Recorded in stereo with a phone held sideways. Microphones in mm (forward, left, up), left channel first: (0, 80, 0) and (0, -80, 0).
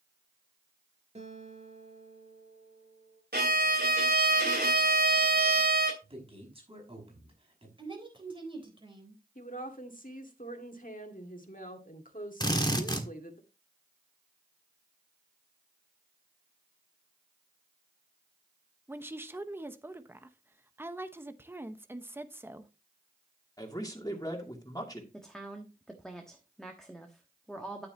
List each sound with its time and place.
1.1 s a guitar: 45° right (ahead or behind), 3.5 m
3.3 s a violin: 85° right, 2.5 m
6.0 s a man speaking: 35° right (ahead or behind), 5.5 m
7.8 s a woman speaking: 35° right (ahead or behind), 3.5 m
9.3 s a woman speaking: 55° left (ahead or behind), 1.8 m
12.4 s a drill: 25° left (ahead or behind), 1.4 m
18.9 s a woman speaking: 15° right (ahead or behind), 0.9 m
23.6 s a man speaking: 25° left (ahead or behind), 2.5 m
25.1 s a woman speaking: 5° left (ahead or behind), 1.3 m